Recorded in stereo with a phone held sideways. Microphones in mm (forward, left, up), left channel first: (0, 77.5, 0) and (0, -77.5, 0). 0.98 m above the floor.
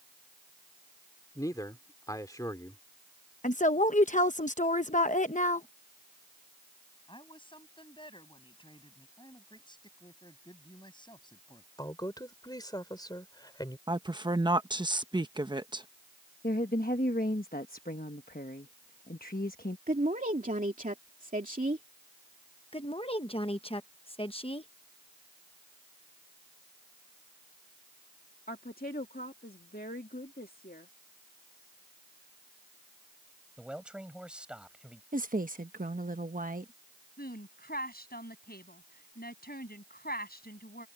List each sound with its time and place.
1.4 s a man speaking: 25° left (ahead or behind)
3.4 s a woman speaking: 55° left (ahead or behind)
7.1 s a woman speaking: 35° left (ahead or behind)
9.2 s a man speaking: 30° left (ahead or behind)
11.8 s a woman speaking: 25° left (ahead or behind)
13.9 s a woman speaking: 30° right (ahead or behind)
16.4 s a woman speaking: 70° left (ahead or behind)
19.9 s a woman speaking: 60° right (ahead or behind)
22.7 s a woman speaking: 35° left (ahead or behind)
28.5 s a woman speaking: 75° left (ahead or behind)
33.6 s a man speaking: 5° right (ahead or behind)
35.1 s a woman speaking: 65° right (ahead or behind)
37.2 s a woman speaking: 85° left